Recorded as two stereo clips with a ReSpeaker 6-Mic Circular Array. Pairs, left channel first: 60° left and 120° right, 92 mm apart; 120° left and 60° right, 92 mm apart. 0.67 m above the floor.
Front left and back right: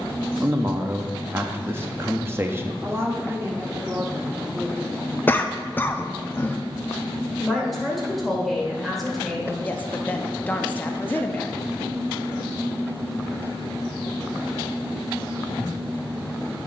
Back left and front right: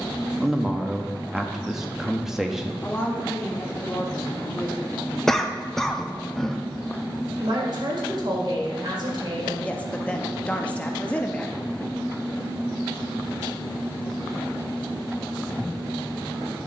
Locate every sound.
0.4 s a man speaking: 140° right, 0.6 m
2.8 s a woman speaking: 175° right, 1.3 m
5.3 s a cough: 40° left, 0.5 m
7.4 s a woman speaking: 30° right, 2.0 m
9.6 s a woman speaking: 80° left, 0.6 m